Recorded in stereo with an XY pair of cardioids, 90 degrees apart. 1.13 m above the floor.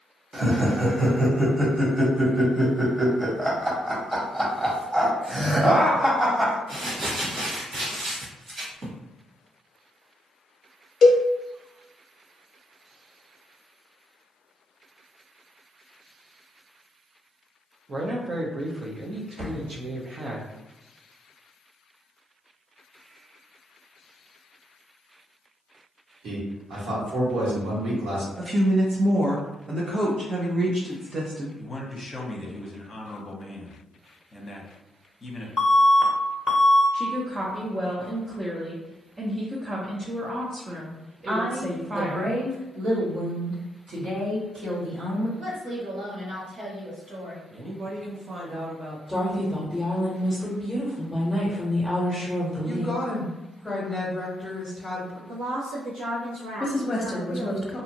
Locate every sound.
0.3 s laughter: 20° right, 1.2 m
6.7 s crumpling: 50° right, 1.5 m
11.0 s a cowbell: 55° left, 0.6 m
17.9 s a man speaking: 50° right, 0.7 m
19.4 s a thud: 65° right, 1.7 m
26.2 s a man speaking: 70° right, 1.6 m
28.4 s a woman speaking: 40° right, 0.5 m
31.6 s a man speaking: 35° left, 0.8 m
35.6 s an alarm: 15° left, 1.0 m
36.9 s a woman speaking: 25° right, 0.7 m
41.3 s a woman speaking: 65° right, 1.3 m
45.4 s a woman speaking: 55° right, 1.6 m
47.5 s a man speaking: 45° right, 0.6 m
49.1 s a woman speaking: straight ahead, 1.0 m
52.6 s a woman speaking: 15° left, 1.0 m
55.3 s a woman speaking: 65° right, 0.6 m
56.6 s a woman speaking: 30° left, 0.8 m